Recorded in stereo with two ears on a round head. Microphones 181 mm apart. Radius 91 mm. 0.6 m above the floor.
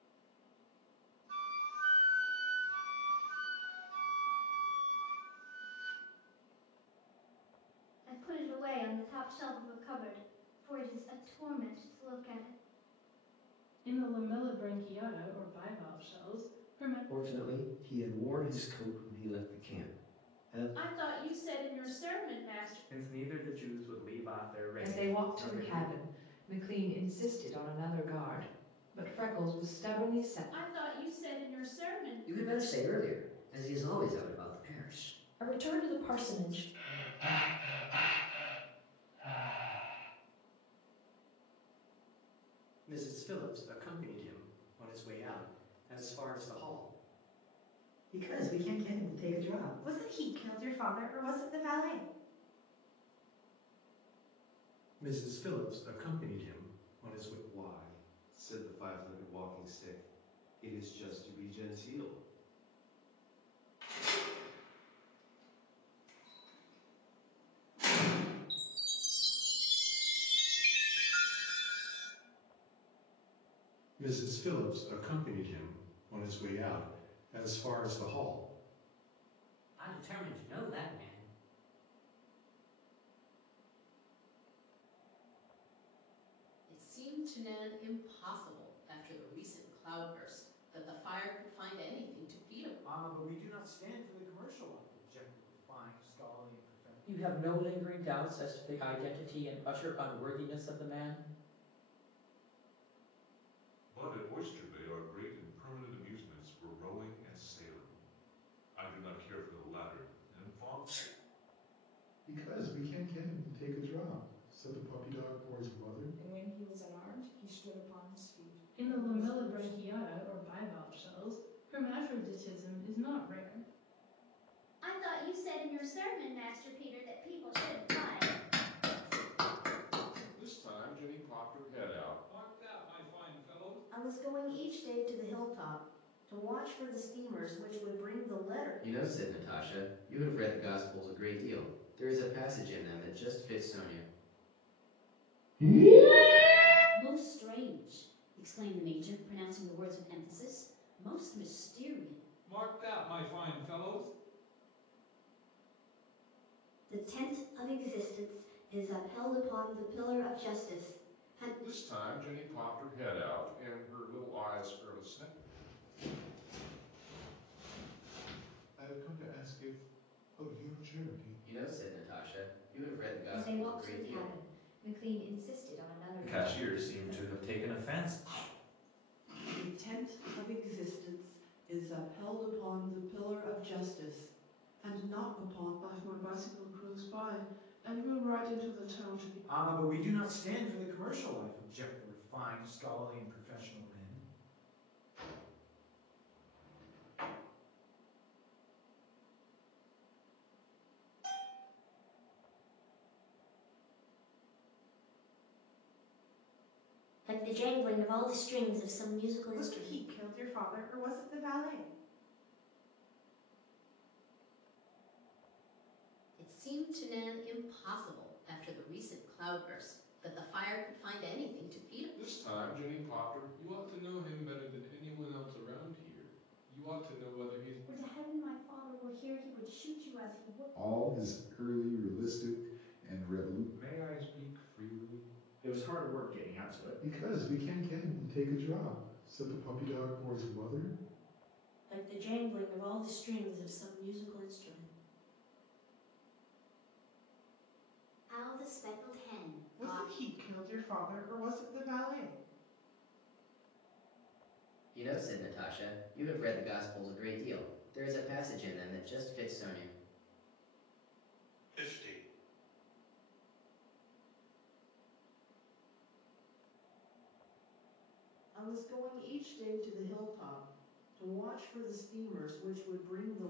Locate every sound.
1.3 s a flute: 65° right (ahead or behind), 1.2 m
8.1 s a woman speaking: 5° right (ahead or behind), 0.9 m
13.8 s a woman speaking: 15° left (ahead or behind), 1.3 m
17.1 s a man speaking: 10° left (ahead or behind), 0.9 m
20.8 s a woman speaking: 20° left (ahead or behind), 0.8 m
22.9 s a man speaking: centre (ahead or behind), 0.6 m
24.8 s a woman speaking: 50° right (ahead or behind), 1.5 m
30.5 s a woman speaking: 45° right (ahead or behind), 1.5 m
32.3 s a man speaking: 50° left (ahead or behind), 0.9 m
35.4 s a woman speaking: 30° left (ahead or behind), 0.8 m
36.7 s breathing: 30° right (ahead or behind), 1.2 m
42.9 s a man speaking: 5° left (ahead or behind), 0.8 m
48.1 s a man speaking: 30° right (ahead or behind), 1.7 m
49.8 s a woman speaking: 5° left (ahead or behind), 0.8 m
55.0 s a man speaking: 15° right (ahead or behind), 1.9 m
57.5 s a man speaking: 25° left (ahead or behind), 0.8 m
63.8 s a door slam: 15° left (ahead or behind), 0.6 m
68.5 s a chime: 25° right (ahead or behind), 1.0 m
74.0 s a man speaking: 35° right (ahead or behind), 0.7 m
79.8 s a man speaking: 20° right (ahead or behind), 1.9 m
86.7 s a woman speaking: 15° right (ahead or behind), 1.2 m
92.8 s a man speaking: 25° right (ahead or behind), 1.2 m
97.1 s a woman speaking: 20° right (ahead or behind), 1.4 m
103.9 s a man speaking: 60° left (ahead or behind), 1.0 m
110.9 s a sneeze: 5° left (ahead or behind), 0.7 m
112.3 s a man speaking: 50° left (ahead or behind), 1.0 m
116.2 s a woman speaking: 15° right (ahead or behind), 0.7 m
118.8 s a woman speaking: 55° right (ahead or behind), 1.7 m
124.8 s a woman speaking: 5° right (ahead or behind), 1.2 m
127.5 s a clap: 5° right (ahead or behind), 0.7 m
130.4 s a man speaking: 25° left (ahead or behind), 0.6 m
132.2 s a man speaking: 20° right (ahead or behind), 1.3 m
133.9 s a woman speaking: 5° right (ahead or behind), 0.7 m
138.8 s a man speaking: 50° left (ahead or behind), 1.0 m
145.6 s a scream: 40° right (ahead or behind), 0.9 m
146.9 s a woman speaking: 15° right (ahead or behind), 0.8 m
152.5 s a man speaking: 5° right (ahead or behind), 0.7 m
156.9 s a woman speaking: 55° right (ahead or behind), 1.4 m
161.6 s a man speaking: 35° right (ahead or behind), 1.2 m
165.4 s running footsteps: 45° left (ahead or behind), 0.8 m; by 168.6 s 15° right (ahead or behind), 1.6 m
168.8 s a man speaking: 15° right (ahead or behind), 1.2 m
171.4 s a man speaking: 65° right (ahead or behind), 1.7 m
173.3 s a woman speaking: 55° right (ahead or behind), 1.3 m
176.2 s a man speaking: 5° left (ahead or behind), 0.8 m
178.2 s chewing: 20° right (ahead or behind), 1.1 m
179.6 s a woman speaking: 10° right (ahead or behind), 0.9 m
185.8 s a woman speaking: 35° right (ahead or behind), 1.5 m
189.5 s a man speaking: 50° right (ahead or behind), 0.9 m
195.2 s a drawer: 45° right (ahead or behind), 1.3 m
201.2 s a bell: 30° right (ahead or behind), 1.7 m
207.3 s a woman speaking: 35° left (ahead or behind), 0.7 m
209.5 s a woman speaking: 40° right (ahead or behind), 1.3 m
216.4 s a woman speaking: 10° right (ahead or behind), 1.9 m
222.2 s a man speaking: 35° left (ahead or behind), 0.7 m
223.6 s a man speaking: 25° right (ahead or behind), 0.7 m
227.9 s a woman speaking: 20° right (ahead or behind), 0.8 m
230.8 s a man speaking: 5° left (ahead or behind), 1.1 m
233.8 s a man speaking: 40° left (ahead or behind), 1.2 m
235.6 s a man speaking: 30° right (ahead or behind), 0.7 m
237.0 s a man speaking: 45° right (ahead or behind), 1.2 m
241.9 s a woman speaking: 25° left (ahead or behind), 1.2 m
248.3 s a woman speaking: 45° left (ahead or behind), 0.8 m
249.8 s a woman speaking: 25° right (ahead or behind), 0.6 m
254.9 s a man speaking: 20° left (ahead or behind), 0.7 m
261.8 s a man speaking: 55° right (ahead or behind), 1.8 m
268.5 s a woman speaking: 20° right (ahead or behind), 1.2 m